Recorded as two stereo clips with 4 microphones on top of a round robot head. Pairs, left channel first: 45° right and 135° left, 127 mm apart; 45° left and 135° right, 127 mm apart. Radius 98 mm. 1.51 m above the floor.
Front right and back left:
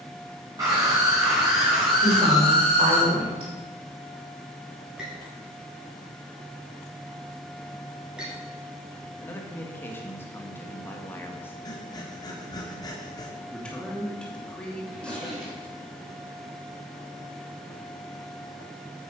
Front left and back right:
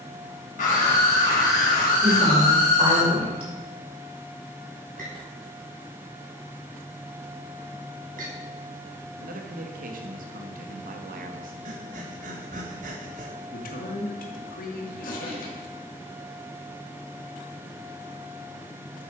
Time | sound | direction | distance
0.6 | a scream | 70° left | 3.5 m
2.0 | a woman speaking | straight behind | 6.5 m
5.0 | a squeak | 145° right | 7 m
9.2 | a man speaking | 120° right | 2.0 m
11.7 | breathing | 105° right | 1.7 m
13.5 | a man speaking | 35° left | 2.5 m
14.9 | a drawer | 50° left | 4 m